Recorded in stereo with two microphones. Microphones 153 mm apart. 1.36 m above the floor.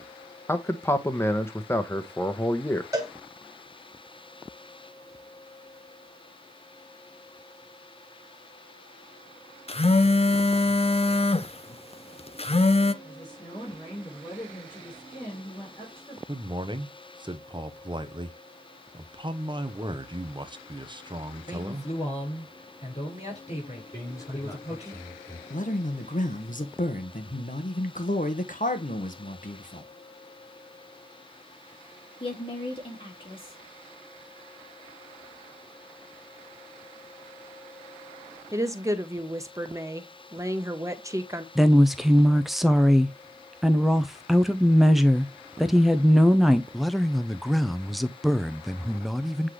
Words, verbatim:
How could Papa manage without her for a whole year? Good morning, said Paul politely. Upon my word, you must be a strong fellow. Rain flew on, and only at daybreak, when he was approaching. Lettering on the ground was a bird than whom not even Glory the Cardinal was more beautiful. He had married an actress. It is good of you, whispered May, laying her wet cheek on... Then was King Mark sorry, and wroth out of measure, that he had no knight. Lettering on the ground was a bird than whom not even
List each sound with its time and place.
0.5 s a man speaking: 15° left (ahead or behind), 1.0 m
2.9 s a cowbell: 20° right (ahead or behind), 2 m
9.7 s a phone buzzing: 40° left (ahead or behind), 0.5 m
13.0 s a woman speaking: 30° left (ahead or behind), 3.5 m
16.3 s a man speaking: 30° right (ahead or behind), 0.9 m
21.5 s a man speaking: 45° left (ahead or behind), 5.5 m
23.9 s a man speaking: 20° left (ahead or behind), 4.5 m
25.5 s a man speaking: 60° left (ahead or behind), 1.2 m
32.2 s a woman speaking: 35° left (ahead or behind), 3.5 m
38.5 s a woman speaking: 20° right (ahead or behind), 0.9 m
41.5 s a woman speaking: centre (ahead or behind), 0.5 m
46.7 s a man speaking: centre (ahead or behind), 0.5 m